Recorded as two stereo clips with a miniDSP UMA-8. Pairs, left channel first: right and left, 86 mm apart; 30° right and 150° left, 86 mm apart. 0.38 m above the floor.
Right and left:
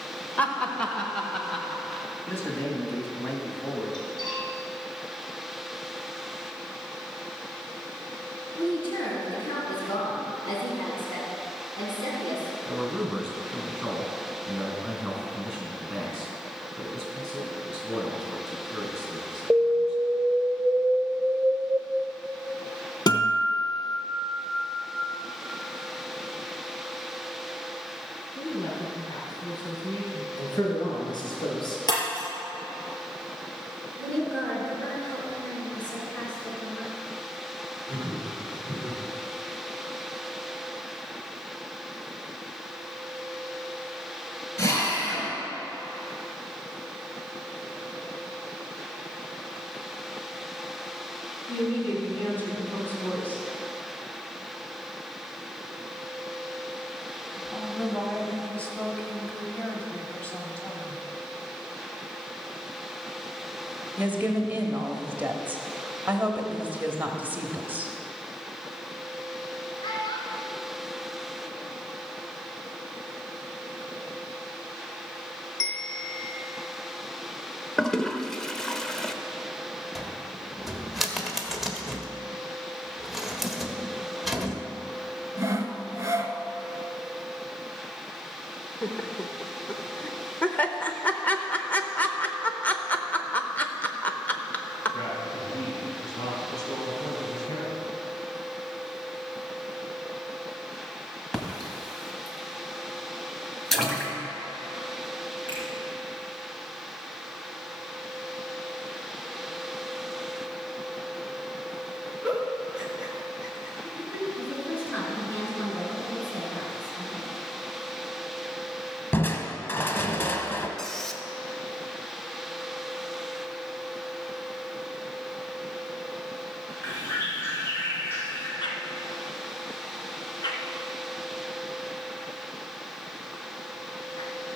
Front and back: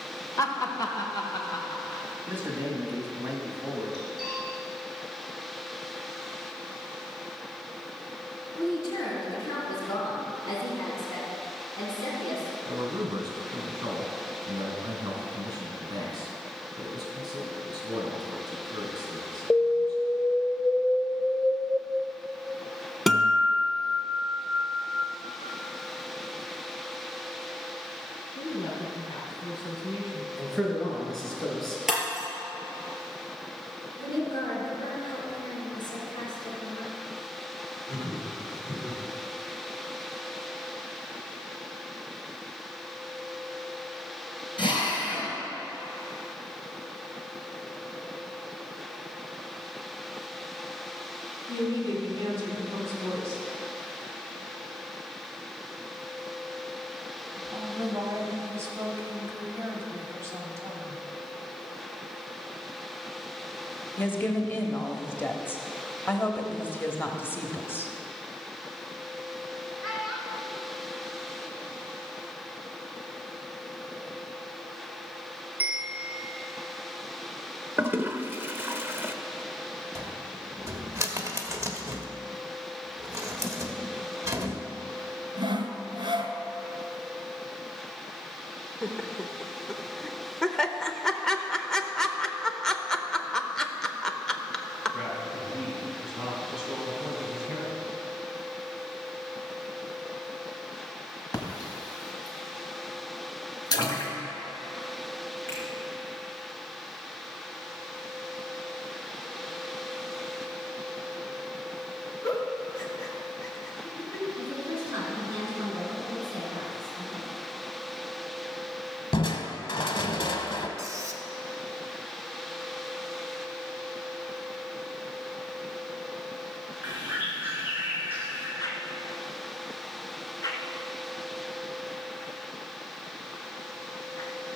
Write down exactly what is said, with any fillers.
Mister Damon is blanking forward. When you turned, the count was gone, as he had said, and Cepheus. There were rumors of him told, and that he had no permission to dance, but it was considered disloyal towards the courtesy. Further on, this is close. The new guard, the vertical opening is sarcastic enough. He immediately began to compose words. All the while he was spoken coherently for some time. He has given in all his debts. I hope at least he has not deceived us.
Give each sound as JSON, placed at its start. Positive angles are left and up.
{"t": 0.4, "sound": "laughter", "azimuth_deg": -30, "distance_m": 1.4}
{"t": 2.3, "sound": "a man speaking", "azimuth_deg": -150, "distance_m": 2.5}
{"t": 3.9, "sound": "cutlery clinking", "azimuth_deg": -120, "distance_m": 4.0}
{"t": 8.6, "sound": "a woman speaking", "azimuth_deg": -70, "distance_m": 3.5}
{"t": 12.7, "sound": "a man speaking", "azimuth_deg": -175, "distance_m": 3.0}
{"t": 19.5, "sound": "an alarm", "azimuth_deg": 25, "distance_m": 0.8}
{"t": 23.1, "sound": "a guitar", "azimuth_deg": -120, "distance_m": 0.9}
{"t": 28.4, "sound": "a woman speaking", "azimuth_deg": -55, "distance_m": 3.0}
{"t": 30.4, "sound": "a man speaking", "azimuth_deg": -115, "distance_m": 4.5}
{"t": 31.9, "sound": "breaking glass", "azimuth_deg": -125, "distance_m": 4.0}
{"t": 34.0, "sound": "a woman speaking", "azimuth_deg": -20, "distance_m": 3.0}
{"t": 37.9, "sound": "laughter", "azimuth_deg": 20, "distance_m": 2.5}
{"t": 44.6, "sound": "a drill", "azimuth_deg": -35, "distance_m": 4.0}
{"t": 51.5, "sound": "a woman speaking", "azimuth_deg": -155, "distance_m": 3.5}
{"t": 57.3, "sound": "a woman speaking", "azimuth_deg": -160, "distance_m": 2.0}
{"t": 64.0, "sound": "a woman speaking", "azimuth_deg": 30, "distance_m": 1.3}
{"t": 69.8, "sound": "a child speaking", "azimuth_deg": -120, "distance_m": 2.5}
{"t": 75.6, "sound": "a bell", "azimuth_deg": -140, "distance_m": 0.8}
{"t": 77.8, "sound": "a toilet flushing", "azimuth_deg": -170, "distance_m": 0.6}
{"t": 80.0, "sound": "a cupboard door", "azimuth_deg": 180, "distance_m": 1.2}
{"t": 85.4, "sound": "sawing", "azimuth_deg": 145, "distance_m": 1.0}
{"t": 88.8, "sound": "laughter", "azimuth_deg": -105, "distance_m": 0.8}
{"t": 94.9, "sound": "a man speaking", "azimuth_deg": -125, "distance_m": 4.0}
{"t": 101.3, "sound": "a splash", "azimuth_deg": -5, "distance_m": 1.7}
{"t": 105.5, "sound": "a finger snap", "azimuth_deg": -90, "distance_m": 3.5}
{"t": 112.2, "sound": "a giggle", "azimuth_deg": 10, "distance_m": 2.0}
{"t": 114.4, "sound": "a woman speaking", "azimuth_deg": -155, "distance_m": 4.0}
{"t": 119.1, "sound": "crushing", "azimuth_deg": -25, "distance_m": 0.9}
{"t": 120.8, "sound": "a squeak", "azimuth_deg": -170, "distance_m": 0.9}
{"t": 126.8, "sound": "a bird", "azimuth_deg": -145, "distance_m": 3.5}
{"t": 128.6, "sound": "a whoosh", "azimuth_deg": -70, "distance_m": 1.3}